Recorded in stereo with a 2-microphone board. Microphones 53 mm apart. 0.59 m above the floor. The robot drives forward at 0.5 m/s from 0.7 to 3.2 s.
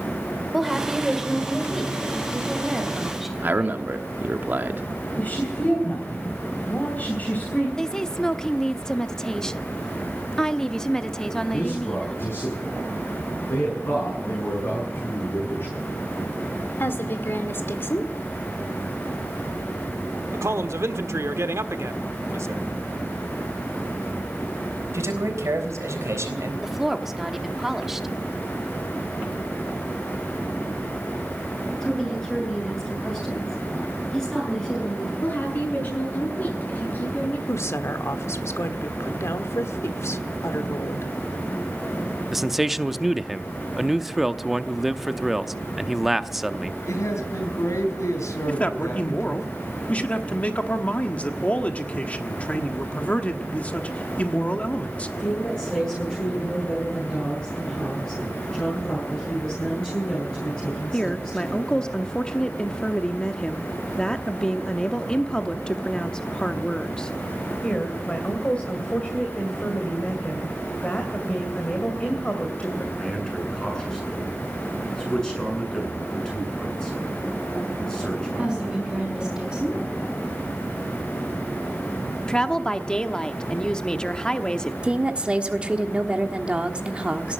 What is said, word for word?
We'll have the original movie. I remember, he replied. If she feared nothing, why should she scream? They say smoking leads to meditation. I leave you to meditate on Lady Nina. They had thought they were about to do the ritual. How's the vicar and Miss Dixon? The columns of infantry are getting up again, I said. He took great care of his education, and the floor was not even polished. Toby and Kirby asked her questions. He stopped me feeling, we'll have the original in a week if you keep your name. Who said our office was going to be put down for thieves? Uttered Lord. The sensation was new to him, a new thrill to one who lived for thrills, and he laughed suddenly. It has been gravely asserted. If that were immoral, we should have to make up our minds that all education and training were perverted with such immoral elements. Even that slaves were treated no better than dogs and hogs, John thought that he was none too young to be taken Here, slaves. My uncle's unfortunate infirmity met him, that of being unable in public to pronounce hard words. Here, my uncle's unfortunate infirmity met him, that of being unable in public to pronounce. I entered cautiously, switched on the door for two points, and searched. How's the vicar and Miss Dixon? Travel by daylight and use major highways. Seeing that slaves were treated no better than dogs and hogs,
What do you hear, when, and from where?
0.5 s a woman speaking: 5° right (ahead or behind), 1.7 m; by 3.8 s centre (ahead or behind), 3 m
3.4 s a man speaking: 40° right (ahead or behind), 1.0 m
5.2 s a woman speaking: 35° left (ahead or behind), 3.5 m
7.8 s a woman speaking: 10° left (ahead or behind), 0.7 m
11.5 s a man speaking: 45° left (ahead or behind), 8.5 m
16.8 s a woman speaking: 45° left (ahead or behind), 2 m
20.3 s a man speaking: 65° right (ahead or behind), 1.1 m
24.9 s a man speaking: 70° right (ahead or behind), 3.5 m
26.6 s a woman speaking: 5° right (ahead or behind), 1.1 m
31.8 s a woman speaking: 10° left (ahead or behind), 7.5 m
35.2 s a woman speaking: 35° left (ahead or behind), 6.5 m
37.5 s a woman speaking: 60° left (ahead or behind), 1.2 m
42.3 s a man speaking: 5° right (ahead or behind), 0.6 m
46.9 s a man speaking: 75° left (ahead or behind), 3.5 m
48.5 s a man speaking: 25° left (ahead or behind), 1.3 m
55.2 s a woman speaking: 15° left (ahead or behind), 9 m
60.9 s a woman speaking: 15° left (ahead or behind), 0.7 m
67.6 s a woman speaking: 25° left (ahead or behind), 2.5 m
73.0 s a man speaking: 15° left (ahead or behind), 8 m
78.4 s a woman speaking: 5° right (ahead or behind), 7 m
82.3 s a woman speaking: 15° left (ahead or behind), 0.9 m
84.8 s a woman speaking: 20° right (ahead or behind), 1.3 m